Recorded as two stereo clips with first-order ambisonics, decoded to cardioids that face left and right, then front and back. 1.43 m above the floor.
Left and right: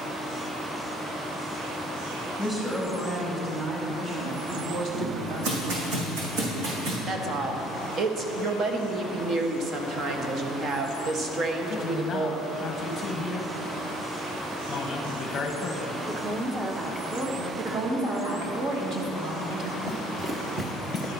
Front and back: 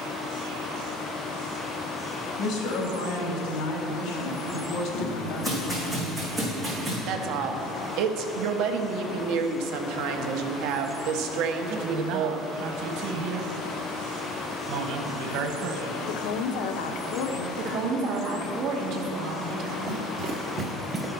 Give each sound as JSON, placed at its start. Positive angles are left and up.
{"t": 2.4, "sound": "a woman speaking", "azimuth_deg": -10, "distance_m": 2.5}
{"t": 4.9, "sound": "footsteps", "azimuth_deg": -75, "distance_m": 3.0}
{"t": 7.1, "sound": "a woman speaking", "azimuth_deg": -150, "distance_m": 1.0}
{"t": 11.7, "sound": "a man speaking", "azimuth_deg": 160, "distance_m": 1.4}
{"t": 16.1, "sound": "a woman speaking", "azimuth_deg": -10, "distance_m": 0.7}
{"t": 17.6, "sound": "a woman speaking", "azimuth_deg": -135, "distance_m": 2.0}
{"t": 19.9, "sound": "running footsteps", "azimuth_deg": -150, "distance_m": 2.0}